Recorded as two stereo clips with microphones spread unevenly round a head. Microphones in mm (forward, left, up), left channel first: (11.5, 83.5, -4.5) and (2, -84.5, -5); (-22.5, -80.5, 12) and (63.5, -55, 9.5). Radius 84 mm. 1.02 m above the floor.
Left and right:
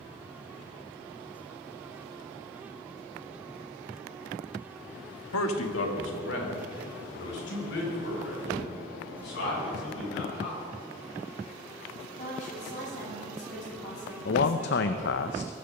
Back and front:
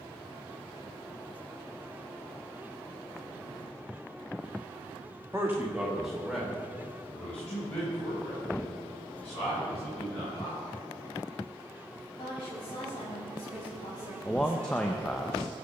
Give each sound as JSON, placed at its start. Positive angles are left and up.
{"t": 5.3, "sound": "a man speaking", "azimuth_deg": 90, "distance_m": 1.4}
{"t": 12.2, "sound": "a woman speaking", "azimuth_deg": 135, "distance_m": 6.5}
{"t": 14.2, "sound": "a man speaking", "azimuth_deg": 115, "distance_m": 0.6}